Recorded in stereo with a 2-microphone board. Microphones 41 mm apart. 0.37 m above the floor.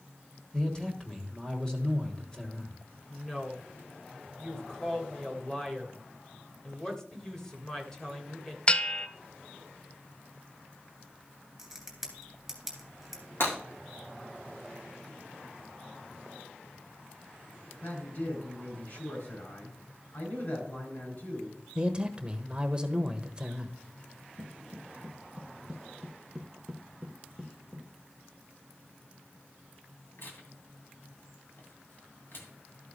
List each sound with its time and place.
0.5 s a man speaking: 20° left (ahead or behind), 1.7 m
3.1 s a woman speaking: 15° left (ahead or behind), 1.8 m
8.7 s a bell: 30° left (ahead or behind), 0.6 m
11.6 s a crack: 5° right (ahead or behind), 2.5 m
13.4 s breaking glass: 65° left (ahead or behind), 6.5 m
17.8 s a man speaking: 50° left (ahead or behind), 5 m
21.8 s a man speaking: 20° right (ahead or behind), 1.0 m
24.4 s footsteps: 60° right (ahead or behind), 0.7 m; by 27.9 s 10° left (ahead or behind), 2 m
30.2 s tearing paper: 60° left (ahead or behind), 2 m